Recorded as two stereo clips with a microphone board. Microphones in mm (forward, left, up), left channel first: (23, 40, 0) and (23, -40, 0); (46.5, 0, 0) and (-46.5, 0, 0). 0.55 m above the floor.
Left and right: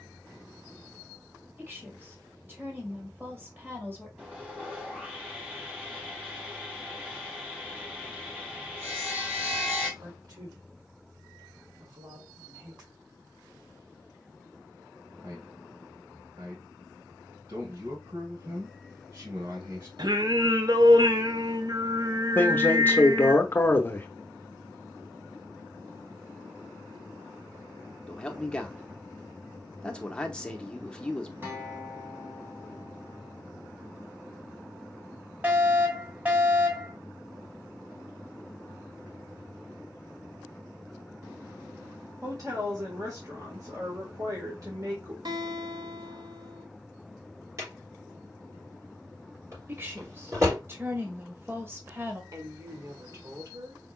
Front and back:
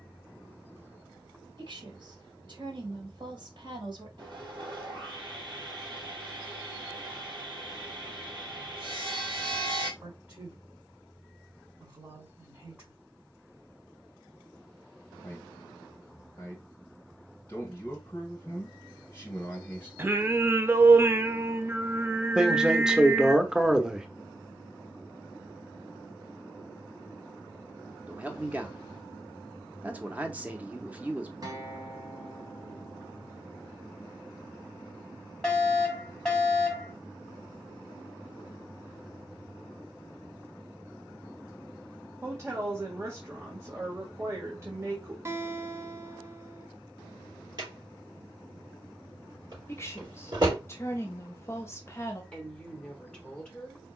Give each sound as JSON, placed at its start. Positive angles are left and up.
{"t": 1.6, "sound": "a woman speaking", "azimuth_deg": -150, "distance_m": 3.0}
{"t": 4.2, "sound": "sawing", "azimuth_deg": -155, "distance_m": 3.5}
{"t": 10.0, "sound": "a man speaking", "azimuth_deg": -115, "distance_m": 3.5}
{"t": 15.2, "sound": "a man speaking", "azimuth_deg": -65, "distance_m": 1.9}
{"t": 20.0, "sound": "singing", "azimuth_deg": -115, "distance_m": 0.6}
{"t": 22.4, "sound": "a man speaking", "azimuth_deg": 110, "distance_m": 0.7}
{"t": 28.1, "sound": "a man speaking", "azimuth_deg": 145, "distance_m": 0.8}
{"t": 31.4, "sound": "a guitar", "azimuth_deg": -145, "distance_m": 1.5}
{"t": 35.4, "sound": "a fire alarm", "azimuth_deg": -75, "distance_m": 1.7}
{"t": 42.2, "sound": "a woman speaking", "azimuth_deg": -125, "distance_m": 1.5}
{"t": 45.2, "sound": "a guitar", "azimuth_deg": -115, "distance_m": 1.0}
{"t": 47.6, "sound": "a drawer", "azimuth_deg": -135, "distance_m": 3.5}
{"t": 49.7, "sound": "a woman speaking", "azimuth_deg": -45, "distance_m": 0.9}
{"t": 52.3, "sound": "a woman speaking", "azimuth_deg": -80, "distance_m": 1.7}